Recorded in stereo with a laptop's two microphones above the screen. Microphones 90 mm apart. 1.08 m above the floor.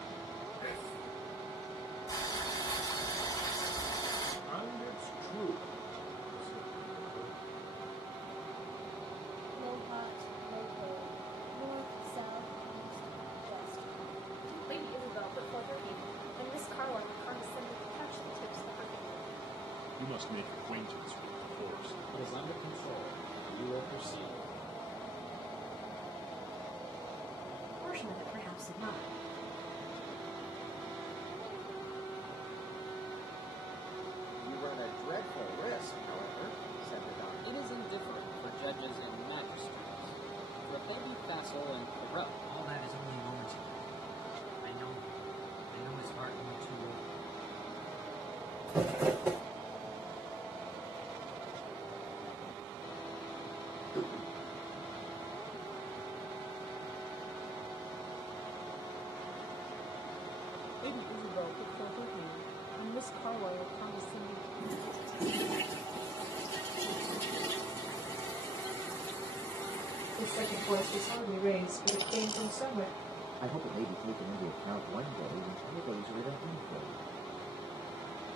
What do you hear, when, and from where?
0.6 s whispering: 45° left (ahead or behind), 2.5 m
2.1 s boiling: 35° left (ahead or behind), 7 m
4.5 s a man speaking: 15° left (ahead or behind), 8.5 m
9.6 s a woman speaking: 70° right (ahead or behind), 2.5 m
14.7 s a woman speaking: 20° left (ahead or behind), 3 m
20.0 s a man speaking: 60° right (ahead or behind), 0.8 m
22.1 s a man speaking: 60° left (ahead or behind), 2.5 m
27.7 s a woman speaking: 15° right (ahead or behind), 6.5 m
34.4 s a man speaking: 50° left (ahead or behind), 2 m
37.4 s a man speaking: 55° left (ahead or behind), 1.0 m
42.5 s a man speaking: 10° left (ahead or behind), 8 m
48.7 s crumpling: 25° right (ahead or behind), 3 m
53.9 s dishes clattering: 25° left (ahead or behind), 6.5 m
60.8 s a woman speaking: 60° left (ahead or behind), 1.0 m
64.6 s a toilet flushing: 20° left (ahead or behind), 8 m
70.2 s a woman speaking: 10° left (ahead or behind), 4 m
71.9 s a dropped coin: 65° left (ahead or behind), 1.7 m
73.4 s a man speaking: 50° right (ahead or behind), 1.0 m